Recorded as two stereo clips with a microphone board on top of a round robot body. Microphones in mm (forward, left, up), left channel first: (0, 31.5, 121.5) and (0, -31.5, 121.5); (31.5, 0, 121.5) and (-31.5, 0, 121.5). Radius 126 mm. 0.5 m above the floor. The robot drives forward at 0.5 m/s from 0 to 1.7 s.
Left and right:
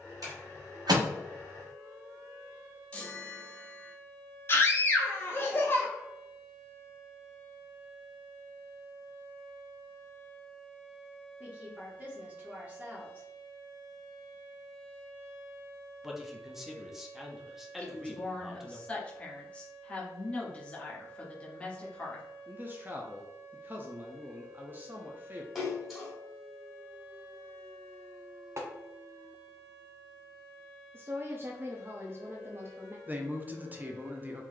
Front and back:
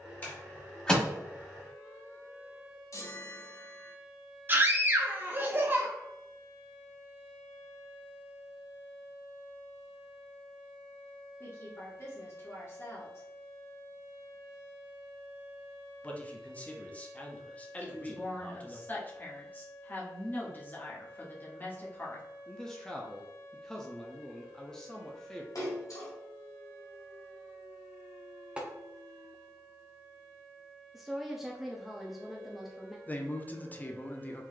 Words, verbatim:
We keep our business to ourselves. But if you consider it scandalous and Kittens really born of enough... such parents have no desire for the domestic hearth. In this travel, because of my wound, I was somewhat favored. The story of Jacqueline of Holland is one of the most romantic. They moved to the table and the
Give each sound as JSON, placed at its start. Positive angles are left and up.
{"t": 0.2, "sound": "a rattle", "azimuth_deg": -65, "distance_m": 1.4}
{"t": 2.9, "sound": "a chime", "azimuth_deg": 20, "distance_m": 1.1}
{"t": 4.5, "sound": "a scream", "azimuth_deg": 135, "distance_m": 1.4}
{"t": 11.4, "sound": "a woman speaking", "azimuth_deg": -30, "distance_m": 1.8}
{"t": 16.0, "sound": "a man speaking", "azimuth_deg": -15, "distance_m": 1.0}
{"t": 17.8, "sound": "a woman speaking", "azimuth_deg": 35, "distance_m": 1.5}
{"t": 22.5, "sound": "a man speaking", "azimuth_deg": -75, "distance_m": 0.7}
{"t": 25.6, "sound": "a splash", "azimuth_deg": 0, "distance_m": 2.0}
{"t": 28.6, "sound": "tapping", "azimuth_deg": -110, "distance_m": 1.0}
{"t": 30.9, "sound": "a woman speaking", "azimuth_deg": -95, "distance_m": 0.7}
{"t": 33.1, "sound": "a man speaking", "azimuth_deg": -45, "distance_m": 0.8}